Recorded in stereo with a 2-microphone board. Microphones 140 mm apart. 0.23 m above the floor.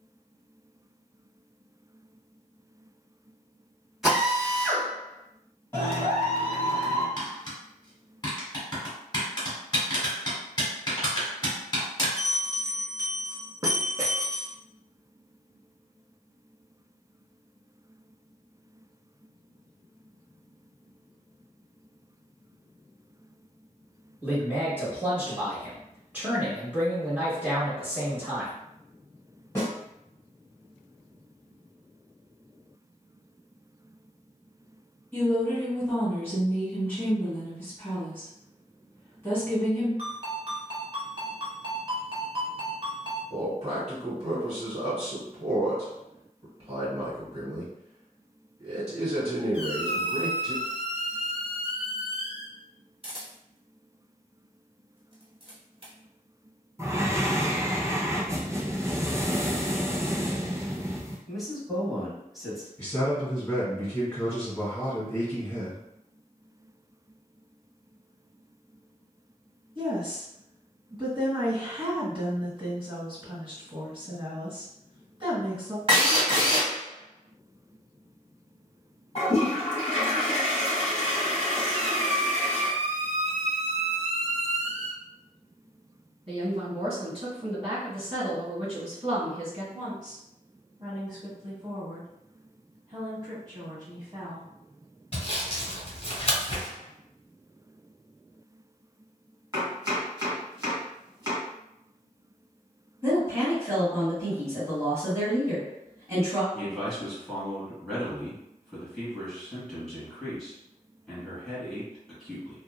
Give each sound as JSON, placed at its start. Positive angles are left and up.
{"t": 4.0, "sound": "a drill", "side_deg": 0, "distance_m": 1.6}
{"t": 5.7, "sound": "a clap", "side_deg": 15, "distance_m": 1.5}
{"t": 7.2, "sound": "tapping", "side_deg": 30, "distance_m": 1.3}
{"t": 12.2, "sound": "a bell", "side_deg": -25, "distance_m": 0.7}
{"t": 24.2, "sound": "a man speaking", "side_deg": -10, "distance_m": 1.3}
{"t": 29.6, "sound": "a snare drum", "side_deg": 15, "distance_m": 1.7}
{"t": 35.1, "sound": "a woman speaking", "side_deg": 15, "distance_m": 1.5}
{"t": 40.0, "sound": "a ringtone", "side_deg": -40, "distance_m": 1.2}
{"t": 43.3, "sound": "a man speaking", "side_deg": -35, "distance_m": 1.7}
{"t": 49.5, "sound": "a squeak", "side_deg": 45, "distance_m": 0.5}
{"t": 53.0, "sound": "a camera shutter", "side_deg": -40, "distance_m": 0.9}
{"t": 56.8, "sound": "breathing", "side_deg": -20, "distance_m": 0.7}
{"t": 61.3, "sound": "a man speaking", "side_deg": 0, "distance_m": 1.1}
{"t": 62.8, "sound": "a man speaking", "side_deg": 20, "distance_m": 1.8}
{"t": 69.8, "sound": "a woman speaking", "side_deg": -40, "distance_m": 1.9}
{"t": 75.9, "sound": "a drill", "side_deg": -35, "distance_m": 1.9}
{"t": 79.2, "sound": "a toilet flushing", "side_deg": 50, "distance_m": 1.2}
{"t": 81.7, "sound": "a squeak", "side_deg": -50, "distance_m": 0.5}
{"t": 86.3, "sound": "a woman speaking", "side_deg": -45, "distance_m": 1.8}
{"t": 89.7, "sound": "a woman speaking", "side_deg": -30, "distance_m": 1.1}
{"t": 95.1, "sound": "sawing", "side_deg": 45, "distance_m": 1.4}
{"t": 99.5, "sound": "chopping", "side_deg": -25, "distance_m": 1.8}
{"t": 103.0, "sound": "a woman speaking", "side_deg": -20, "distance_m": 1.8}
{"t": 106.5, "sound": "a man speaking", "side_deg": 5, "distance_m": 1.5}